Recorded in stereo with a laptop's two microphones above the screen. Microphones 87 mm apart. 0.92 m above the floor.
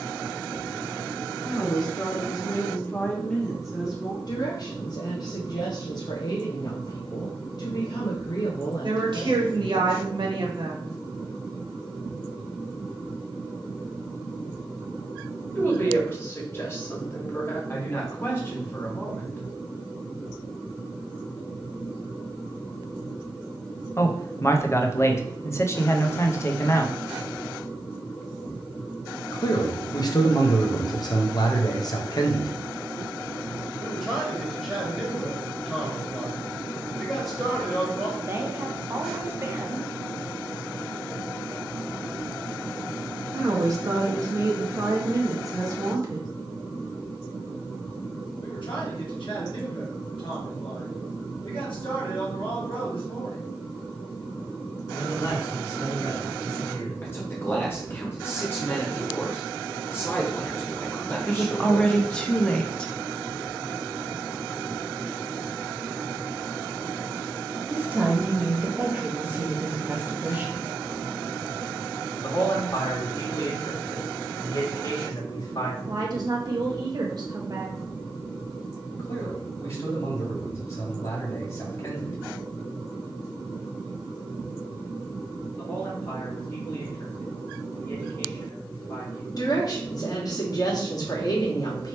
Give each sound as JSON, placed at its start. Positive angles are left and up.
{"t": 1.4, "sound": "a woman speaking", "side_deg": 45, "distance_m": 1.5}
{"t": 4.2, "sound": "a woman speaking", "side_deg": 45, "distance_m": 0.7}
{"t": 8.8, "sound": "a woman speaking", "side_deg": -60, "distance_m": 1.2}
{"t": 15.5, "sound": "a woman speaking", "side_deg": 30, "distance_m": 1.6}
{"t": 17.7, "sound": "a man speaking", "side_deg": 25, "distance_m": 1.5}
{"t": 24.0, "sound": "a man speaking", "side_deg": 30, "distance_m": 0.6}
{"t": 29.3, "sound": "a man speaking", "side_deg": 50, "distance_m": 0.7}
{"t": 33.8, "sound": "a man speaking", "side_deg": 0, "distance_m": 1.4}
{"t": 38.2, "sound": "a woman speaking", "side_deg": -30, "distance_m": 0.6}
{"t": 43.3, "sound": "a woman speaking", "side_deg": -40, "distance_m": 0.8}
{"t": 48.4, "sound": "a man speaking", "side_deg": 65, "distance_m": 1.7}
{"t": 54.9, "sound": "a man speaking", "side_deg": 40, "distance_m": 2.0}
{"t": 57.0, "sound": "a man speaking", "side_deg": 25, "distance_m": 1.1}
{"t": 61.3, "sound": "a woman speaking", "side_deg": 10, "distance_m": 0.8}
{"t": 67.7, "sound": "a woman speaking", "side_deg": -20, "distance_m": 0.9}
{"t": 72.2, "sound": "a man speaking", "side_deg": 45, "distance_m": 1.6}
{"t": 75.9, "sound": "a woman speaking", "side_deg": -50, "distance_m": 0.7}
{"t": 79.0, "sound": "a man speaking", "side_deg": 40, "distance_m": 1.9}
{"t": 85.6, "sound": "a man speaking", "side_deg": 40, "distance_m": 1.6}
{"t": 89.3, "sound": "a woman speaking", "side_deg": 45, "distance_m": 1.6}